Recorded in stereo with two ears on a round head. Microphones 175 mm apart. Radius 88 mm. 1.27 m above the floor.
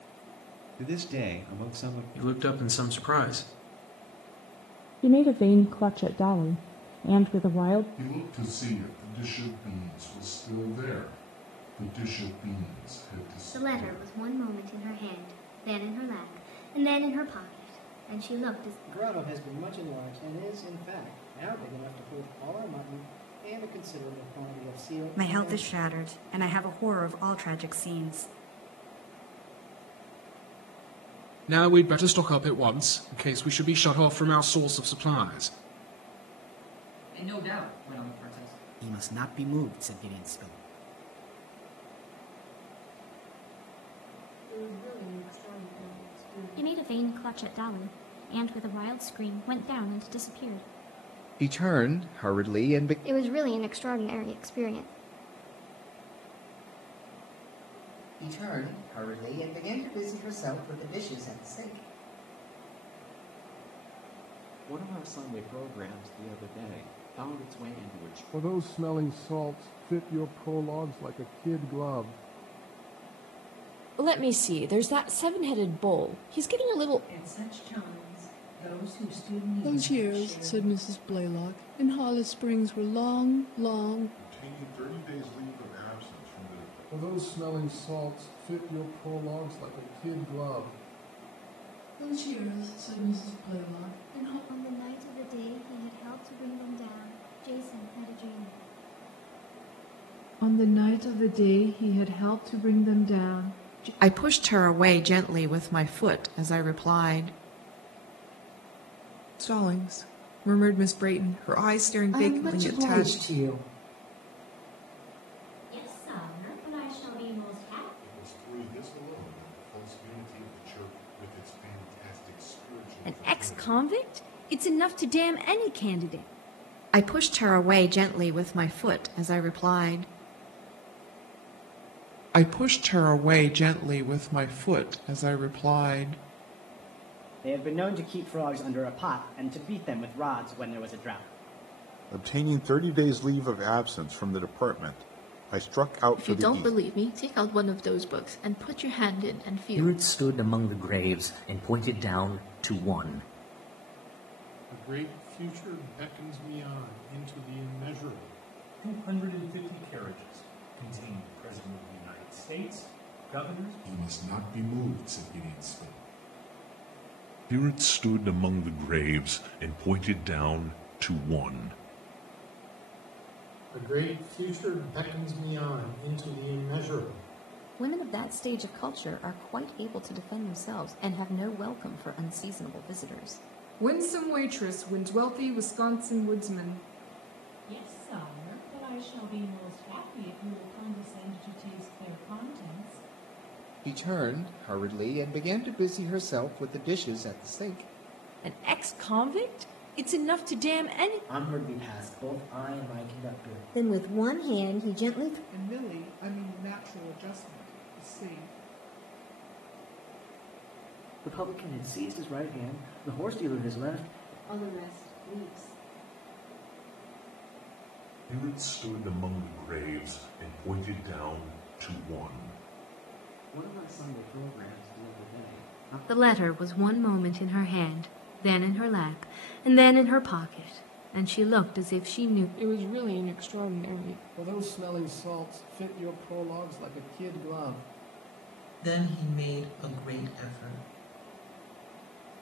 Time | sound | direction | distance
0.8 | a man speaking | 45° right (ahead or behind) | 1.9 m
2.1 | a man speaking | 80° left | 2 m
5.0 | a woman speaking | 20° left (ahead or behind) | 0.7 m
8.0 | a man speaking | 50° left (ahead or behind) | 9 m
13.5 | a woman speaking | 65° right (ahead or behind) | 3 m
18.9 | a man speaking | 40° right (ahead or behind) | 4 m
25.2 | a woman speaking | 65° right (ahead or behind) | 1.3 m
31.5 | a man speaking | 80° right | 1.0 m
37.1 | a man speaking | 75° left (ahead or behind) | 8.5 m
38.8 | a man speaking | 60° right (ahead or behind) | 1.1 m
44.5 | a woman speaking | 15° left (ahead or behind) | 4.5 m
46.6 | a woman speaking | 75° left (ahead or behind) | 1.4 m
51.4 | a man speaking | 5° left (ahead or behind) | 0.6 m
53.0 | a woman speaking | 5° right (ahead or behind) | 1.1 m
58.2 | a man speaking | 20° left (ahead or behind) | 7.5 m
64.7 | a woman speaking | 5° right (ahead or behind) | 1.9 m
68.3 | a man speaking | 5° right (ahead or behind) | 0.7 m
74.0 | a woman speaking | 30° right (ahead or behind) | 0.7 m
77.1 | a woman speaking | 35° left (ahead or behind) | 7.5 m
79.6 | a woman speaking | 40° left (ahead or behind) | 0.6 m
84.2 | a man speaking | 70° left (ahead or behind) | 6.5 m
86.9 | a man speaking | 25° right (ahead or behind) | 5 m
92.0 | a woman speaking | 70° left (ahead or behind) | 9.5 m
94.5 | a woman speaking | 75° left (ahead or behind) | 2 m
100.4 | a woman speaking | 75° left (ahead or behind) | 1.1 m
104.0 | a woman speaking | 60° right (ahead or behind) | 1.0 m
109.4 | a woman speaking | 50° left (ahead or behind) | 1.1 m
112.1 | a woman speaking | 20° right (ahead or behind) | 3 m
115.7 | a woman speaking | 75° left (ahead or behind) | 5 m
118.0 | a man speaking | 50° left (ahead or behind) | 5 m
123.0 | a woman speaking | 40° left (ahead or behind) | 0.6 m
126.9 | a woman speaking | 55° right (ahead or behind) | 1.1 m
132.3 | a woman speaking | 45° right (ahead or behind) | 1.1 m
137.4 | a man speaking | 5° right (ahead or behind) | 1.6 m
142.1 | a man speaking | 20° right (ahead or behind) | 0.7 m
146.2 | a woman speaking | 60° left (ahead or behind) | 1.0 m
149.8 | a man speaking | 15° left (ahead or behind) | 1.3 m
154.7 | a man speaking | 50° right (ahead or behind) | 2 m
158.8 | a man speaking | 15° right (ahead or behind) | 6.5 m
163.8 | a man speaking | 40° right (ahead or behind) | 4 m
167.5 | a man speaking | 45° right (ahead or behind) | 0.8 m
173.7 | a man speaking | 20° right (ahead or behind) | 5.5 m
177.8 | a woman speaking | 20° left (ahead or behind) | 1.2 m
183.8 | a woman speaking | 75° right (ahead or behind) | 2 m
187.7 | a woman speaking | 30° right (ahead or behind) | 5.5 m
193.8 | a man speaking | 25° right (ahead or behind) | 1.2 m
198.4 | a woman speaking | 35° right (ahead or behind) | 1.2 m
201.3 | a man speaking | centre (ahead or behind) | 7 m
203.8 | a woman speaking | 20° left (ahead or behind) | 1.7 m
205.5 | a woman speaking | 40° right (ahead or behind) | 2 m
211.2 | a man speaking | 10° left (ahead or behind) | 3.5 m
214.5 | a woman speaking | 15° left (ahead or behind) | 3.5 m
218.3 | a man speaking | 15° right (ahead or behind) | 4.5 m
223.5 | a woman speaking | 75° left (ahead or behind) | 3 m
226.1 | a woman speaking | 75° left (ahead or behind) | 0.9 m
232.6 | a woman speaking | 30° right (ahead or behind) | 1.3 m
234.4 | a man speaking | 35° right (ahead or behind) | 2 m
238.8 | a woman speaking | 70° left (ahead or behind) | 5 m